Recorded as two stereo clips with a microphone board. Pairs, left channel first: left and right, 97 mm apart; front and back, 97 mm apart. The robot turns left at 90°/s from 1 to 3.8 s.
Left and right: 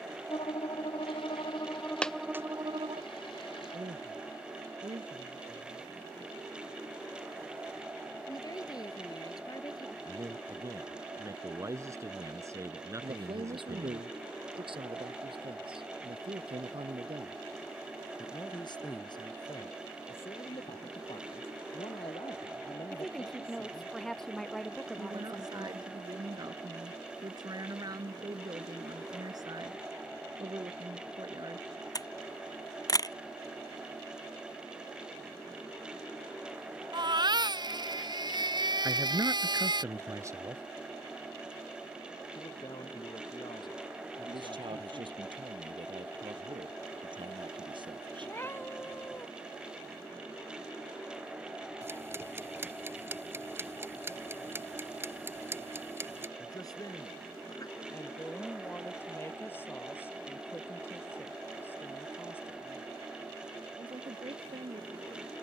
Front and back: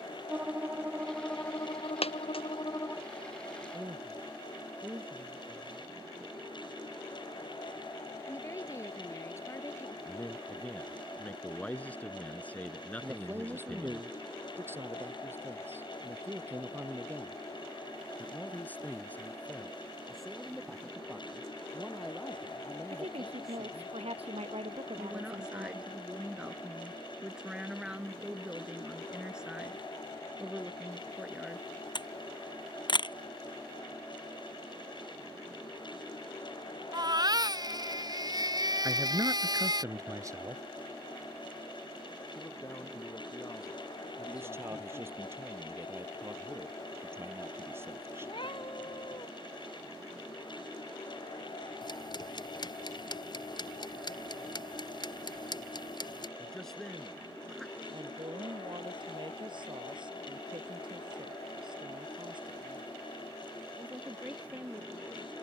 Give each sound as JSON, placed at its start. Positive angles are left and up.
{"t": 0.3, "sound": "a violin", "azimuth_deg": 105}
{"t": 2.0, "sound": "a dropped coin", "azimuth_deg": 10}
{"t": 3.7, "sound": "a woman speaking", "azimuth_deg": -105}
{"t": 8.3, "sound": "a woman speaking", "azimuth_deg": 55}
{"t": 10.1, "sound": "a man speaking", "azimuth_deg": -65}
{"t": 13.0, "sound": "a man speaking", "azimuth_deg": -115}
{"t": 18.2, "sound": "a man speaking", "azimuth_deg": 70}
{"t": 20.1, "sound": "a man speaking", "azimuth_deg": 90}
{"t": 22.9, "sound": "a woman speaking", "azimuth_deg": 175}
{"t": 25.0, "sound": "a woman speaking", "azimuth_deg": -105}
{"t": 31.9, "sound": "a camera shutter", "azimuth_deg": 40}
{"t": 36.9, "sound": "a baby crying", "azimuth_deg": -130}
{"t": 38.8, "sound": "a man speaking", "azimuth_deg": -135}
{"t": 42.4, "sound": "a man speaking", "azimuth_deg": 50}
{"t": 44.3, "sound": "a man speaking", "azimuth_deg": -115}
{"t": 48.2, "sound": "a cat meowing", "azimuth_deg": 25}
{"t": 51.8, "sound": "ticking", "azimuth_deg": -30}
{"t": 56.4, "sound": "a man speaking", "azimuth_deg": 85}
{"t": 57.9, "sound": "a woman speaking", "azimuth_deg": 155}
{"t": 63.8, "sound": "a woman speaking", "azimuth_deg": -105}